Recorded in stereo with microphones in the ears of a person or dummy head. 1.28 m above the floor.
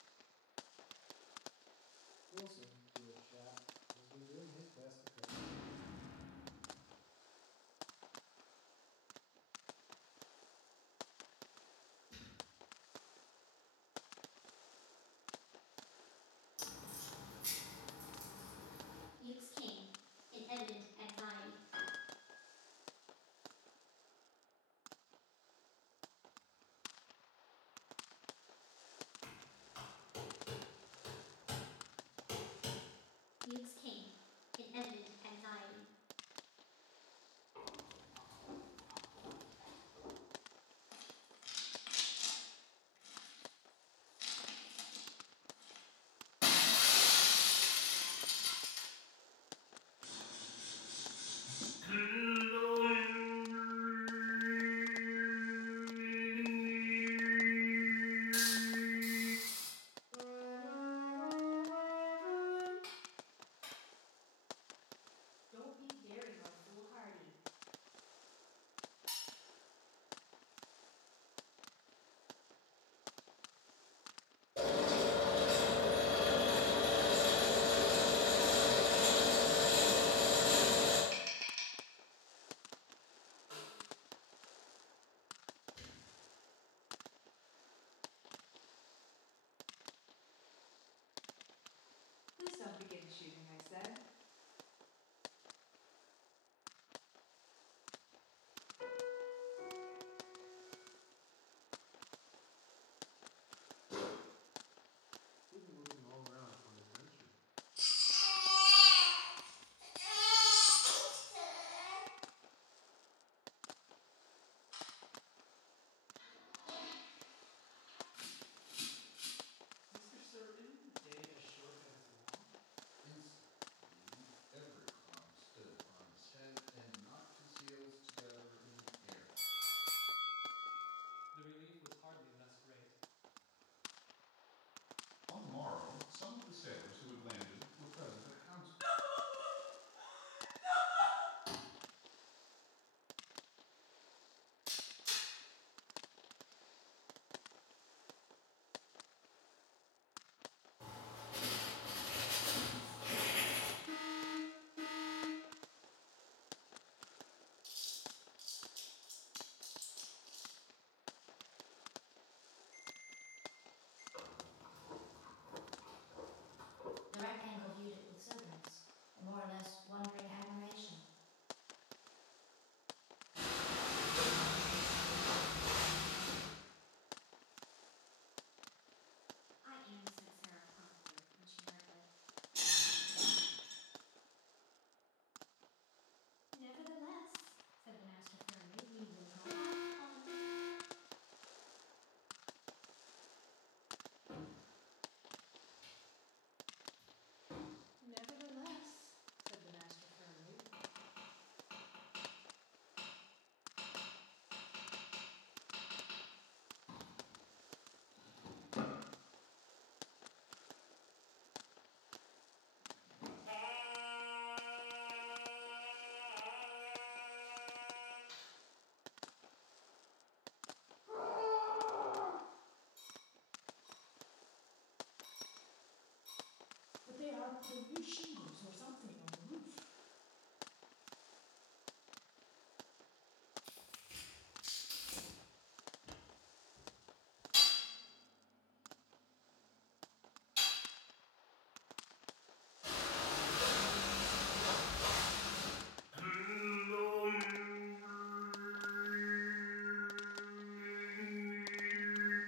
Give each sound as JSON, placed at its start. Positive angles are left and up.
{"t": 2.3, "sound": "a man speaking", "side_deg": -30, "distance_m": 0.7}
{"t": 5.3, "sound": "an explosion", "side_deg": -50, "distance_m": 1.6}
{"t": 12.1, "sound": "a thud", "side_deg": -55, "distance_m": 0.9}
{"t": 16.6, "sound": "a crack", "side_deg": -80, "distance_m": 0.9}
{"t": 19.2, "sound": "a woman speaking", "side_deg": -30, "distance_m": 0.8}
{"t": 21.7, "sound": "a piano", "side_deg": -55, "distance_m": 1.5}
{"t": 29.2, "sound": "knocking", "side_deg": -20, "distance_m": 2.0}
{"t": 33.5, "sound": "a woman speaking", "side_deg": 55, "distance_m": 0.5}
{"t": 37.5, "sound": "breathing", "side_deg": -25, "distance_m": 1.9}
{"t": 40.9, "sound": "a rattle", "side_deg": 65, "distance_m": 0.5}
{"t": 46.4, "sound": "breaking glass", "side_deg": 60, "distance_m": 0.5}
{"t": 50.0, "sound": "scissors", "side_deg": -35, "distance_m": 0.6}
{"t": 51.8, "sound": "singing", "side_deg": -40, "distance_m": 1.4}
{"t": 58.3, "sound": "a hiss", "side_deg": -40, "distance_m": 1.8}
{"t": 60.1, "sound": "a flute", "side_deg": -30, "distance_m": 1.6}
{"t": 62.8, "sound": "a clap", "side_deg": -10, "distance_m": 1.0}
{"t": 65.5, "sound": "a woman speaking", "side_deg": -25, "distance_m": 1.6}
{"t": 69.1, "sound": "breaking glass", "side_deg": -20, "distance_m": 0.5}
{"t": 74.6, "sound": "a drill", "side_deg": -50, "distance_m": 1.2}
{"t": 81.1, "sound": "tapping", "side_deg": -65, "distance_m": 0.5}
{"t": 83.5, "sound": "a snare drum", "side_deg": -30, "distance_m": 0.6}
{"t": 85.8, "sound": "a thud", "side_deg": -5, "distance_m": 0.9}
{"t": 92.4, "sound": "a woman speaking", "side_deg": 25, "distance_m": 0.8}
{"t": 98.8, "sound": "a piano", "side_deg": 60, "distance_m": 0.9}
{"t": 103.9, "sound": "a whoosh", "side_deg": 0, "distance_m": 0.5}
{"t": 105.5, "sound": "a man speaking", "side_deg": -5, "distance_m": 0.6}
{"t": 107.8, "sound": "a baby crying", "side_deg": -60, "distance_m": 1.9}
{"t": 114.7, "sound": "a camera shutter", "side_deg": -5, "distance_m": 1.2}
{"t": 116.2, "sound": "a toilet flushing", "side_deg": -40, "distance_m": 1.7}
{"t": 118.1, "sound": "a bird", "side_deg": 35, "distance_m": 0.8}
{"t": 119.9, "sound": "a man speaking", "side_deg": -15, "distance_m": 1.6}
{"t": 123.0, "sound": "a man speaking", "side_deg": -35, "distance_m": 1.2}
{"t": 129.4, "sound": "a bell", "side_deg": -30, "distance_m": 0.7}
{"t": 131.3, "sound": "a man speaking", "side_deg": 50, "distance_m": 0.8}
{"t": 135.3, "sound": "a man speaking", "side_deg": -30, "distance_m": 1.4}
{"t": 138.8, "sound": "a scream", "side_deg": -65, "distance_m": 1.1}
{"t": 141.5, "sound": "a thud", "side_deg": -35, "distance_m": 1.1}
{"t": 144.7, "sound": "a camera shutter", "side_deg": -65, "distance_m": 0.8}
{"t": 150.8, "sound": "writing", "side_deg": -15, "distance_m": 0.6}
{"t": 153.9, "sound": "an alarm", "side_deg": -50, "distance_m": 1.6}
{"t": 157.6, "sound": "chewing", "side_deg": -35, "distance_m": 0.6}
{"t": 162.7, "sound": "a ringtone", "side_deg": -55, "distance_m": 2.0}
{"t": 164.1, "sound": "breathing", "side_deg": -70, "distance_m": 0.9}
{"t": 167.1, "sound": "a woman speaking", "side_deg": -65, "distance_m": 1.1}
{"t": 173.3, "sound": "breathing", "side_deg": -30, "distance_m": 0.6}
{"t": 179.6, "sound": "a woman speaking", "side_deg": -55, "distance_m": 1.5}
{"t": 182.6, "sound": "a rattle", "side_deg": -40, "distance_m": 0.7}
{"t": 186.5, "sound": "a woman speaking", "side_deg": 45, "distance_m": 1.0}
{"t": 189.4, "sound": "an alarm", "side_deg": 10, "distance_m": 1.0}
{"t": 194.3, "sound": "a cupboard door", "side_deg": -15, "distance_m": 0.6}
{"t": 198.0, "sound": "a woman speaking", "side_deg": -25, "distance_m": 0.5}
{"t": 200.7, "sound": "tapping", "side_deg": -10, "distance_m": 0.8}
{"t": 206.9, "sound": "a drawer", "side_deg": 35, "distance_m": 0.6}
{"t": 213.4, "sound": "singing", "side_deg": -60, "distance_m": 0.6}
{"t": 218.3, "sound": "a dropped coin", "side_deg": -40, "distance_m": 0.8}
{"t": 221.1, "sound": "a scream", "side_deg": -10, "distance_m": 1.6}
{"t": 223.0, "sound": "cutlery clinking", "side_deg": -35, "distance_m": 0.6}
{"t": 227.1, "sound": "a woman speaking", "side_deg": -5, "distance_m": 1.2}
{"t": 233.6, "sound": "tearing paper", "side_deg": -40, "distance_m": 0.8}
{"t": 236.0, "sound": "footsteps", "side_deg": -45, "distance_m": 1.9}
{"t": 237.5, "sound": "hammering", "side_deg": -45, "distance_m": 1.6}
{"t": 242.8, "sound": "breathing", "side_deg": -25, "distance_m": 1.4}
{"t": 246.1, "sound": "singing", "side_deg": -40, "distance_m": 1.9}